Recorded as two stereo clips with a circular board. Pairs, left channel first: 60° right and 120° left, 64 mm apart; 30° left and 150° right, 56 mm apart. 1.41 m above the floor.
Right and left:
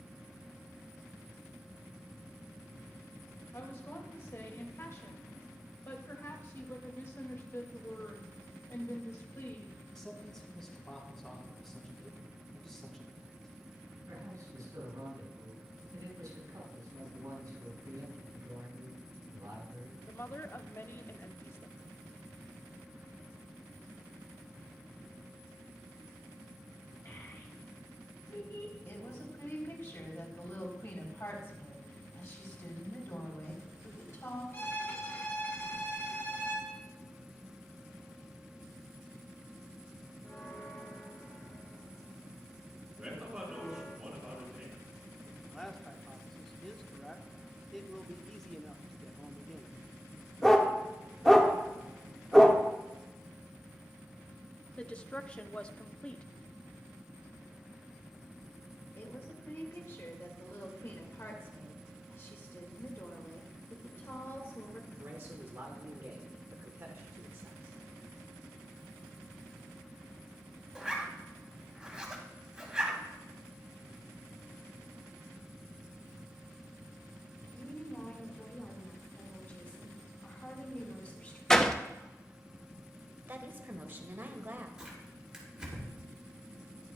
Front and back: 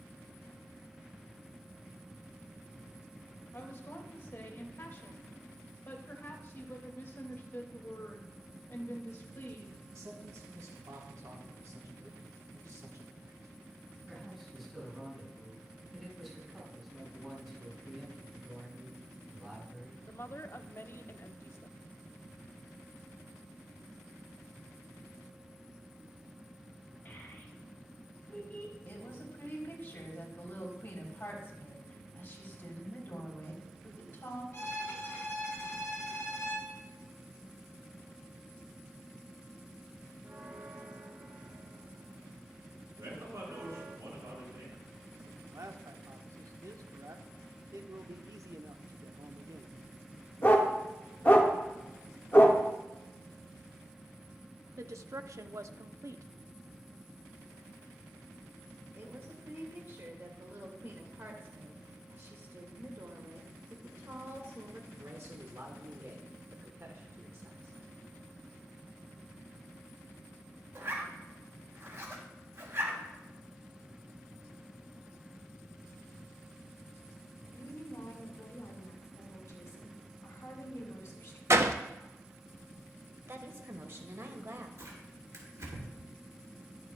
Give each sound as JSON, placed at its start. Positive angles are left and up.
{"t": 3.5, "sound": "a woman speaking", "azimuth_deg": -15, "distance_m": 2.0}
{"t": 9.8, "sound": "a man speaking", "azimuth_deg": -140, "distance_m": 1.7}
{"t": 14.1, "sound": "a man speaking", "azimuth_deg": 120, "distance_m": 5.0}
{"t": 20.1, "sound": "a woman speaking", "azimuth_deg": -10, "distance_m": 0.6}
{"t": 27.1, "sound": "a child speaking", "azimuth_deg": -30, "distance_m": 3.0}
{"t": 28.9, "sound": "a woman speaking", "azimuth_deg": -20, "distance_m": 3.0}
{"t": 34.5, "sound": "a violin", "azimuth_deg": -10, "distance_m": 3.5}
{"t": 40.2, "sound": "a bell", "azimuth_deg": -105, "distance_m": 1.0}
{"t": 43.0, "sound": "a man speaking", "azimuth_deg": -160, "distance_m": 5.0}
{"t": 45.2, "sound": "a man speaking", "azimuth_deg": -145, "distance_m": 0.8}
{"t": 50.4, "sound": "a dog barking", "azimuth_deg": 20, "distance_m": 1.2}
{"t": 54.8, "sound": "a woman speaking", "azimuth_deg": -130, "distance_m": 0.6}
{"t": 59.0, "sound": "a woman speaking", "azimuth_deg": -110, "distance_m": 1.9}
{"t": 65.0, "sound": "a man speaking", "azimuth_deg": 170, "distance_m": 1.1}
{"t": 70.8, "sound": "a zipper", "azimuth_deg": -165, "distance_m": 1.9}
{"t": 77.5, "sound": "a woman speaking", "azimuth_deg": 5, "distance_m": 2.5}
{"t": 81.5, "sound": "a door slam", "azimuth_deg": -140, "distance_m": 0.6}
{"t": 83.3, "sound": "a woman speaking", "azimuth_deg": 175, "distance_m": 1.3}
{"t": 84.8, "sound": "tearing paper", "azimuth_deg": -165, "distance_m": 2.5}